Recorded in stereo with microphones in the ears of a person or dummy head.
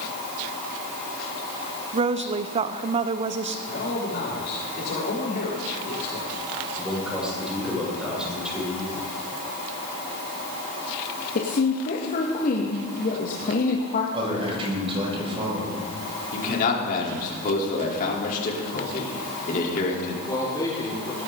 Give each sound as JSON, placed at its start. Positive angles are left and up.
{"t": 1.9, "sound": "a woman speaking", "side_deg": -35, "distance_m": 0.7}
{"t": 3.7, "sound": "a man speaking", "side_deg": 65, "distance_m": 5.5}
{"t": 6.8, "sound": "a man speaking", "side_deg": 0, "distance_m": 7.0}
{"t": 11.3, "sound": "a woman speaking", "side_deg": 50, "distance_m": 1.8}
{"t": 14.1, "sound": "a man speaking", "side_deg": -30, "distance_m": 6.5}
{"t": 16.3, "sound": "a man speaking", "side_deg": 50, "distance_m": 4.0}
{"t": 20.3, "sound": "a man speaking", "side_deg": 20, "distance_m": 5.5}